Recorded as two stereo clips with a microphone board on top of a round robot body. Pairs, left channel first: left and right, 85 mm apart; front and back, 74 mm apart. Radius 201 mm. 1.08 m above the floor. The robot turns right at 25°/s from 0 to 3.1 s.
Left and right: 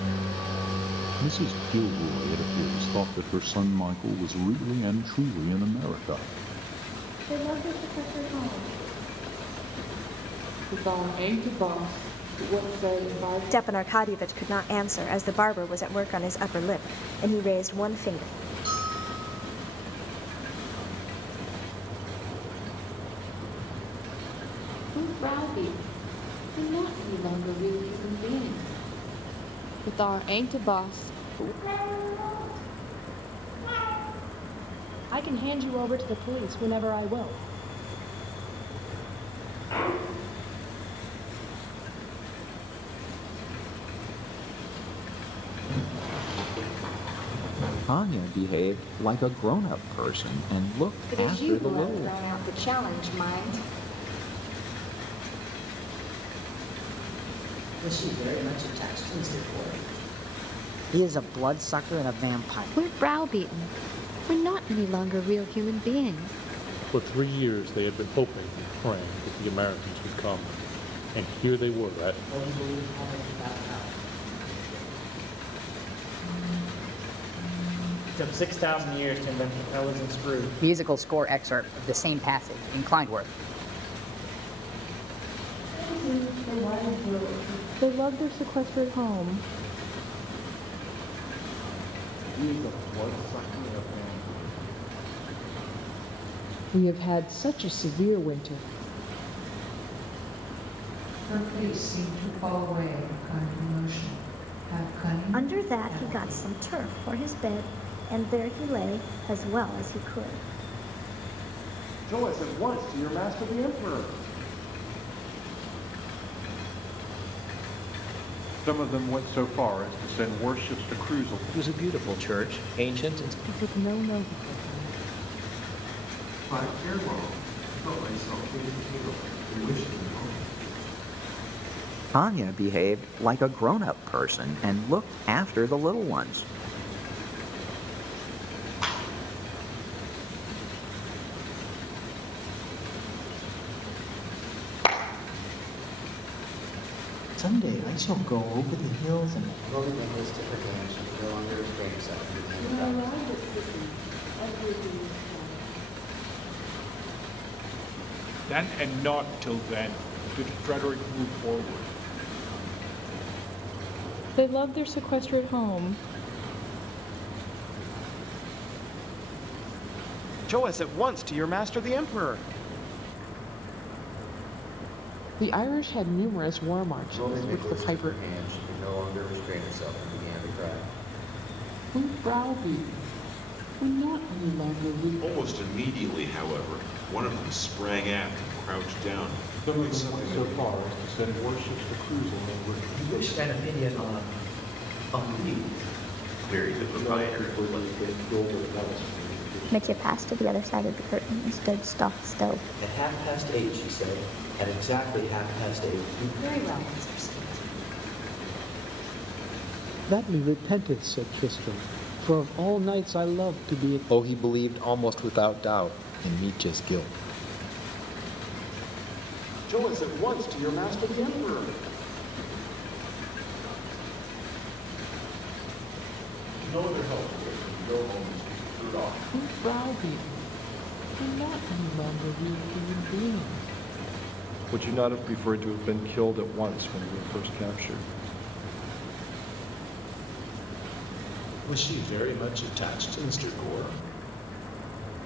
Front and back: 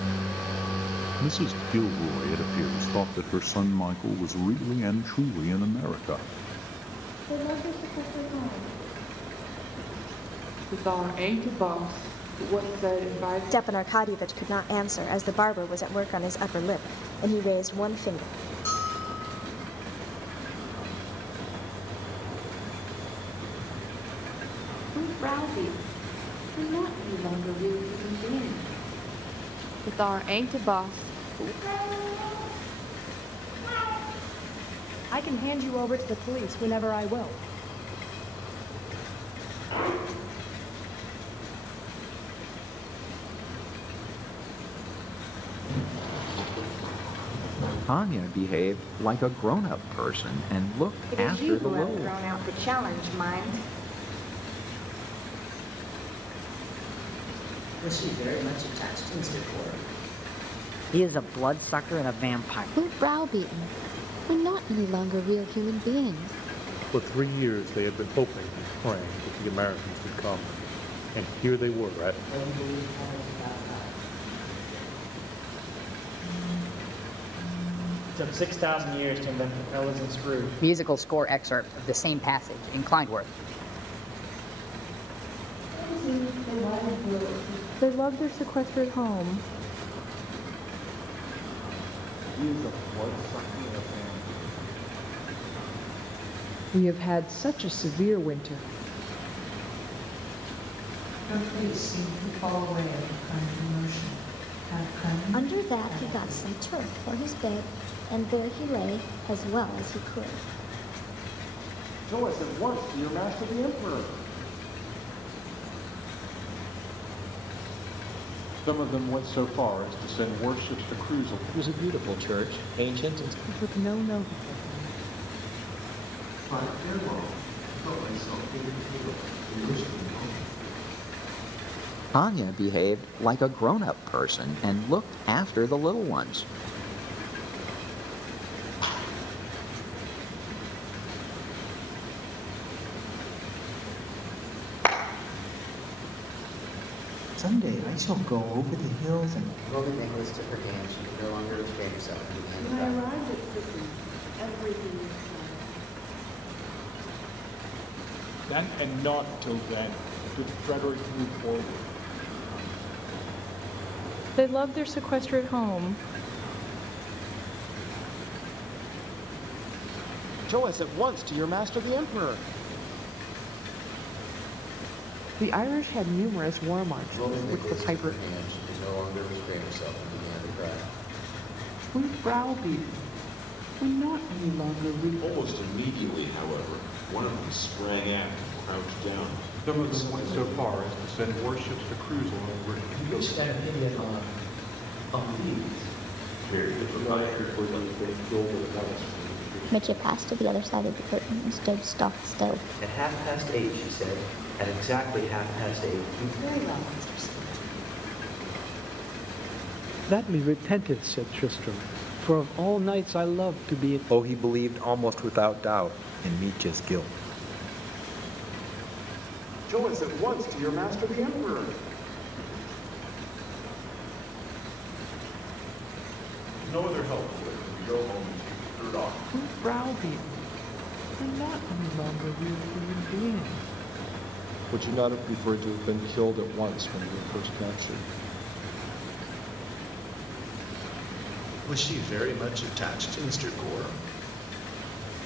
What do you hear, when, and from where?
1.2 s a man speaking: 100° right, 0.5 m; by 6.3 s 55° right, 0.5 m
7.3 s a woman speaking: 10° right, 3 m
10.7 s a woman speaking: 105° right, 3.5 m
13.5 s a woman speaking: 30° left, 0.9 m
18.6 s a bell: 60° right, 10 m
24.9 s a woman speaking: 70° left, 4.5 m
29.9 s a woman speaking: 105° left, 0.8 m
31.6 s a cat meowing: 65° left, 9 m
35.1 s a woman speaking: 55° right, 1.4 m
39.7 s a clunk: 35° left, 4.5 m
45.7 s boiling: 5° right, 7 m
47.9 s a man speaking: 75° left, 0.7 m
51.1 s a woman speaking: 110° left, 3.5 m
57.8 s a man speaking: 50° right, 4.5 m
60.9 s a man speaking: 65° right, 0.8 m
62.8 s a woman speaking: 165° right, 0.6 m
66.9 s a man speaking: 50° left, 0.9 m
72.3 s a man speaking: straight ahead, 3.5 m
76.2 s a phone buzzing: 65° left, 3 m
78.1 s a man speaking: 120° left, 3 m
80.6 s a woman speaking: 40° right, 0.8 m
85.7 s a woman speaking: 40° left, 7.5 m
87.8 s a woman speaking: 50° right, 0.8 m
92.4 s a man speaking: 75° left, 3.5 m
96.7 s a woman speaking: 75° left, 1.0 m
101.3 s a woman speaking: 50° right, 8 m
105.3 s a woman speaking: 25° right, 1.7 m
112.1 s a man speaking: 40° left, 3 m
118.7 s a man speaking: 20° left, 2 m
121.5 s a man speaking: 175° left, 1.6 m
123.4 s a woman speaking: 60° left, 0.9 m
126.5 s a man speaking: 30° left, 9.5 m
132.1 s a man speaking: 30° right, 0.6 m
138.8 s a clap: 5° right, 9 m
144.8 s a clap: 65° left, 4 m
147.4 s a man speaking: 135° left, 2.5 m
149.7 s a man speaking: 45° right, 6.5 m
152.6 s a woman speaking: 80° left, 3.5 m
158.5 s a man speaking: straight ahead, 2.0 m
164.4 s a woman speaking: 90° left, 0.8 m
170.5 s a man speaking: 175° left, 1.1 m
175.4 s a woman speaking: 130° left, 1.2 m
177.1 s a man speaking: 30° right, 4.5 m
181.9 s a woman speaking: 120° right, 3 m
185.2 s a man speaking: straight ahead, 4.5 m
189.7 s a man speaking: 90° left, 3.5 m
192.9 s a man speaking: 20° left, 7.5 m
196.8 s a man speaking: 60° left, 4 m
199.7 s a woman speaking: 155° right, 0.8 m
202.8 s a man speaking: 75° left, 5.5 m
206.4 s a woman speaking: 35° left, 4.5 m
210.1 s a man speaking: 110° right, 1.0 m
214.1 s a man speaking: 120° left, 0.9 m
219.7 s a man speaking: 120° left, 4 m
226.6 s a man speaking: 70° right, 7.5 m
229.3 s a woman speaking: 65° left, 2.0 m
234.7 s a man speaking: 160° right, 1.6 m
241.7 s a man speaking: 90° left, 4 m